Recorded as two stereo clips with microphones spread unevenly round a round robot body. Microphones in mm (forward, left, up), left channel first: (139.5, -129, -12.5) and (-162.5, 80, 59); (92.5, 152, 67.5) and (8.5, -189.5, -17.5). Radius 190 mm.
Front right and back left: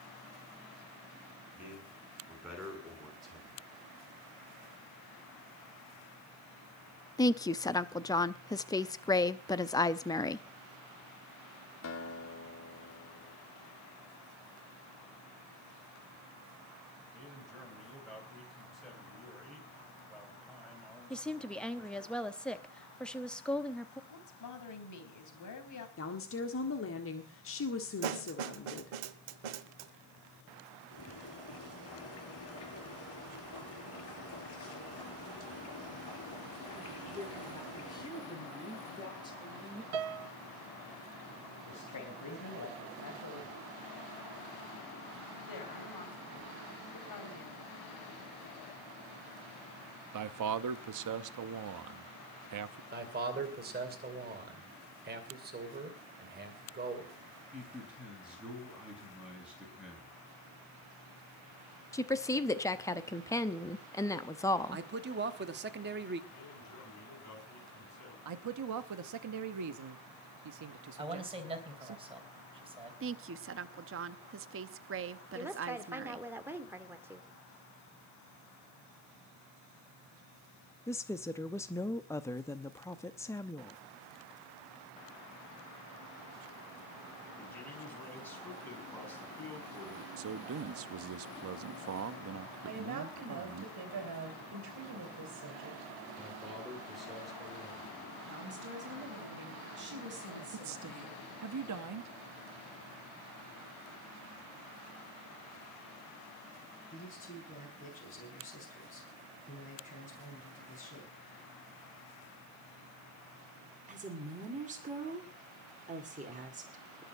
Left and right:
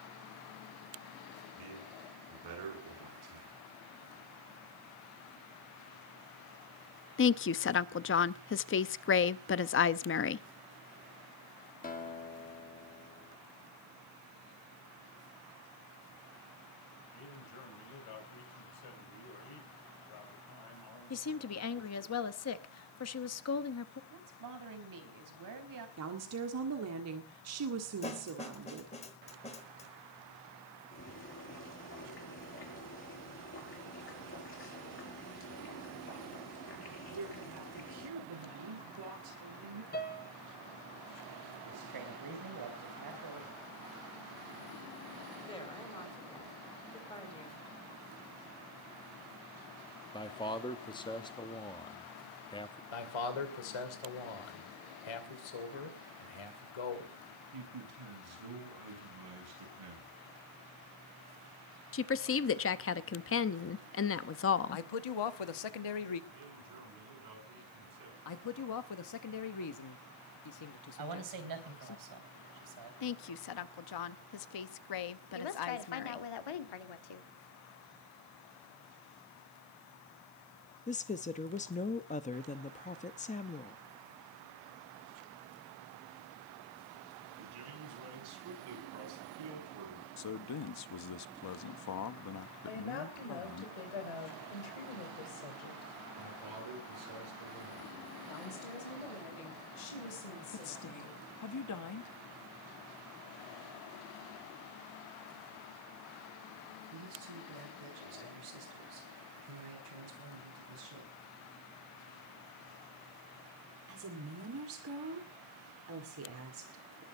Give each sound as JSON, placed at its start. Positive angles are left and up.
{"t": 1.6, "sound": "a man speaking", "azimuth_deg": -130, "distance_m": 7.5}
{"t": 7.2, "sound": "a woman speaking", "azimuth_deg": 20, "distance_m": 0.6}
{"t": 11.8, "sound": "a guitar", "azimuth_deg": 5, "distance_m": 1.9}
{"t": 17.1, "sound": "a man speaking", "azimuth_deg": 55, "distance_m": 4.5}
{"t": 21.1, "sound": "a woman speaking", "azimuth_deg": 35, "distance_m": 1.0}
{"t": 24.1, "sound": "a woman speaking", "azimuth_deg": -75, "distance_m": 3.5}
{"t": 26.0, "sound": "a woman speaking", "azimuth_deg": -80, "distance_m": 1.6}
{"t": 28.0, "sound": "a snare drum", "azimuth_deg": 150, "distance_m": 1.1}
{"t": 30.9, "sound": "boiling", "azimuth_deg": 20, "distance_m": 5.5}
{"t": 37.1, "sound": "a woman speaking", "azimuth_deg": -115, "distance_m": 9.5}
{"t": 39.9, "sound": "a piano", "azimuth_deg": 140, "distance_m": 0.9}
{"t": 41.7, "sound": "a man speaking", "azimuth_deg": -80, "distance_m": 3.5}
{"t": 45.5, "sound": "a woman speaking", "azimuth_deg": 0, "distance_m": 4.5}
{"t": 50.1, "sound": "a man speaking", "azimuth_deg": 165, "distance_m": 0.8}
{"t": 52.9, "sound": "a man speaking", "azimuth_deg": 75, "distance_m": 3.0}
{"t": 57.5, "sound": "a man speaking", "azimuth_deg": -125, "distance_m": 5.5}
{"t": 61.9, "sound": "a woman speaking", "azimuth_deg": 25, "distance_m": 0.8}
{"t": 64.7, "sound": "a man speaking", "azimuth_deg": 80, "distance_m": 1.1}
{"t": 66.3, "sound": "a man speaking", "azimuth_deg": -85, "distance_m": 6.5}
{"t": 68.2, "sound": "a man speaking", "azimuth_deg": 110, "distance_m": 0.9}
{"t": 71.0, "sound": "a man speaking", "azimuth_deg": -135, "distance_m": 3.0}
{"t": 73.0, "sound": "a woman speaking", "azimuth_deg": 90, "distance_m": 0.8}
{"t": 75.3, "sound": "a woman speaking", "azimuth_deg": 55, "distance_m": 1.5}
{"t": 80.9, "sound": "a woman speaking", "azimuth_deg": 0, "distance_m": 0.7}
{"t": 87.4, "sound": "a man speaking", "azimuth_deg": -120, "distance_m": 6.0}
{"t": 90.2, "sound": "a man speaking", "azimuth_deg": 105, "distance_m": 0.6}
{"t": 92.7, "sound": "a woman speaking", "azimuth_deg": 95, "distance_m": 3.5}
{"t": 96.2, "sound": "a man speaking", "azimuth_deg": -125, "distance_m": 9.0}
{"t": 98.3, "sound": "a woman speaking", "azimuth_deg": 80, "distance_m": 4.0}
{"t": 100.5, "sound": "a woman speaking", "azimuth_deg": 110, "distance_m": 1.4}
{"t": 106.9, "sound": "a man speaking", "azimuth_deg": -105, "distance_m": 9.0}
{"t": 113.9, "sound": "a woman speaking", "azimuth_deg": -140, "distance_m": 2.5}